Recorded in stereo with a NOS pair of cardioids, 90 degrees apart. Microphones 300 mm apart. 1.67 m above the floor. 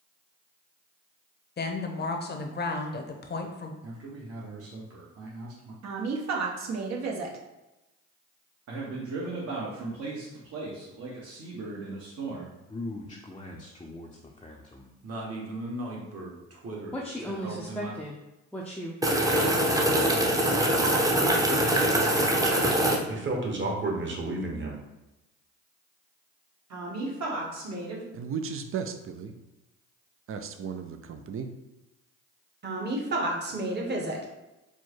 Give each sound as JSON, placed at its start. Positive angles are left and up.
{"t": 1.6, "sound": "a woman speaking", "azimuth_deg": 35, "distance_m": 0.8}
{"t": 3.8, "sound": "a man speaking", "azimuth_deg": -50, "distance_m": 1.2}
{"t": 5.8, "sound": "a woman speaking", "azimuth_deg": -65, "distance_m": 1.1}
{"t": 8.7, "sound": "a man speaking", "azimuth_deg": -55, "distance_m": 1.2}
{"t": 12.7, "sound": "a man speaking", "azimuth_deg": 15, "distance_m": 0.6}
{"t": 15.0, "sound": "a man speaking", "azimuth_deg": -50, "distance_m": 1.6}
{"t": 16.9, "sound": "a woman speaking", "azimuth_deg": 5, "distance_m": 0.6}
{"t": 19.0, "sound": "boiling", "azimuth_deg": -10, "distance_m": 0.8}
{"t": 23.1, "sound": "a man speaking", "azimuth_deg": -40, "distance_m": 1.3}
{"t": 26.7, "sound": "a woman speaking", "azimuth_deg": -60, "distance_m": 2.0}
{"t": 28.1, "sound": "a man speaking", "azimuth_deg": -45, "distance_m": 0.5}
{"t": 32.6, "sound": "a woman speaking", "azimuth_deg": -35, "distance_m": 1.2}